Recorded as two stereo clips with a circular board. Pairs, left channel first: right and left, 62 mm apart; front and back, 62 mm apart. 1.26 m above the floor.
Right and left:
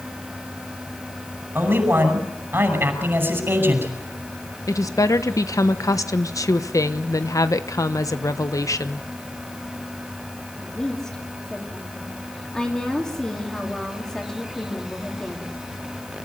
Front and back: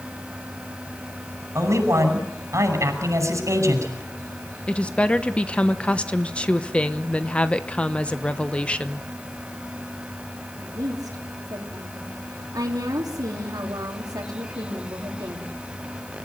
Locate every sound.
1.6 s a man speaking: 140° left, 6 m
4.7 s a woman speaking: 70° right, 1.0 m
10.6 s a woman speaking: 170° right, 3 m